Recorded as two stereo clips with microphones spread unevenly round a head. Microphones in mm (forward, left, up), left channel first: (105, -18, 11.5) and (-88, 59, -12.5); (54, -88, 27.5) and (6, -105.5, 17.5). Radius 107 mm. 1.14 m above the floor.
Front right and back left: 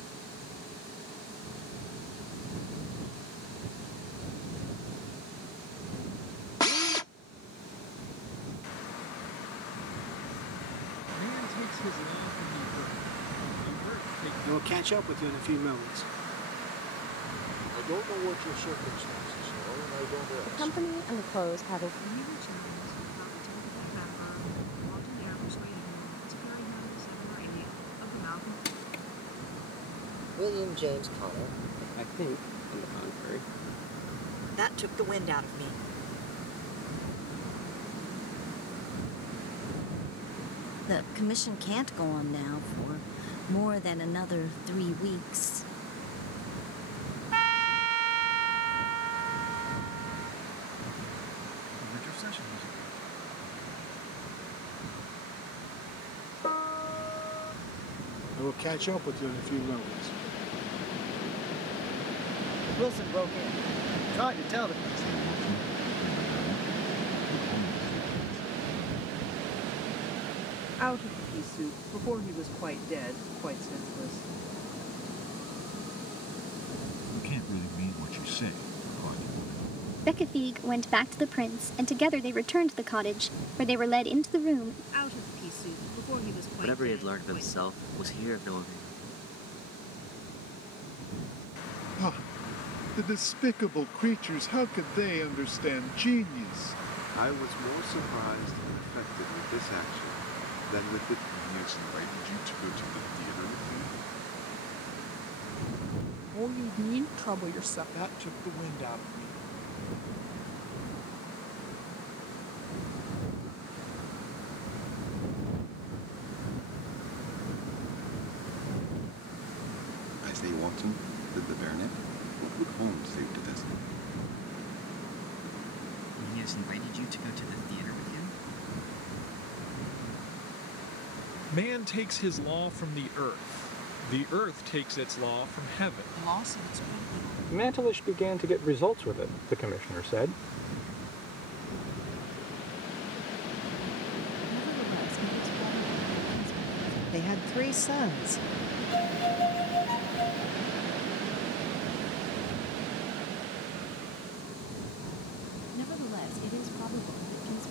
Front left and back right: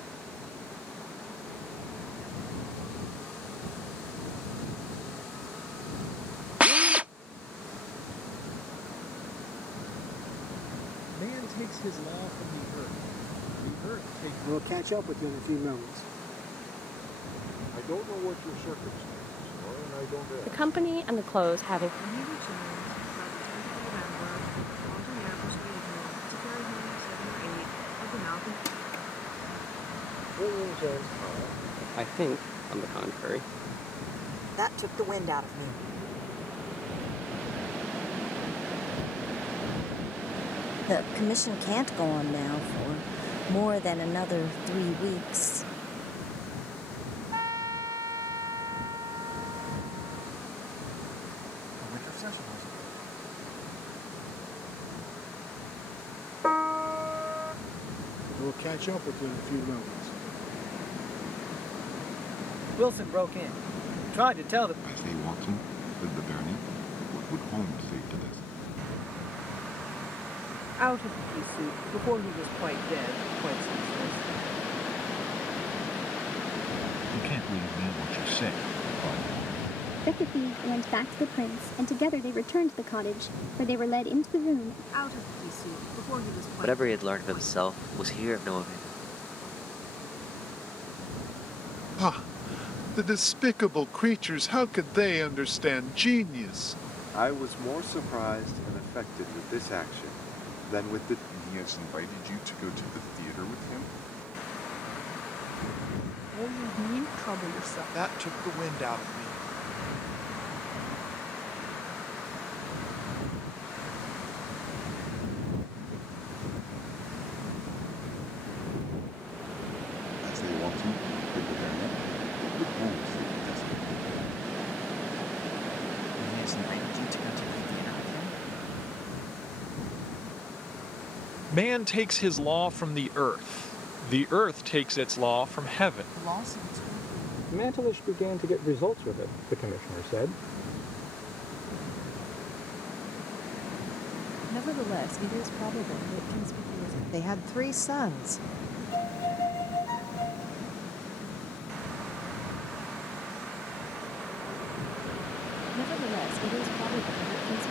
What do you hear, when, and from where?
6.6 s a drill: 95° right
11.1 s a man speaking: 10° left
14.4 s a man speaking: 165° left
17.7 s a man speaking: 90° left
20.5 s a woman speaking: 100° right
22.0 s a woman speaking: 30° right
28.6 s crushing: 25° left
30.4 s a man speaking: 95° left
32.0 s a man speaking: 80° right
34.6 s a man speaking: 160° right
40.9 s a woman speaking: 15° right
47.3 s a trumpet: 145° left
51.8 s a man speaking: 155° right
56.4 s a piano: 90° right
58.4 s a man speaking: 50° left
62.8 s a man speaking: 110° right
64.8 s a man speaking: 40° right
70.8 s a woman speaking: 110° right
77.1 s a man speaking: 40° right
80.1 s a woman speaking: 65° left
84.9 s a woman speaking: 30° left
86.6 s a man speaking: 55° right
92.0 s a man speaking: 80° right
97.1 s a man speaking: 15° right
101.3 s a man speaking: straight ahead
106.3 s a woman speaking: 110° left
107.9 s a man speaking: 85° right
120.2 s a man speaking: 175° right
126.2 s a man speaking: 5° left
131.5 s a man speaking: 60° right
136.2 s a woman speaking: straight behind
137.5 s a man speaking: 60° left
144.5 s a woman speaking: 20° right
147.1 s a woman speaking: 35° left
148.9 s a violin: 40° left
155.7 s a woman speaking: 25° right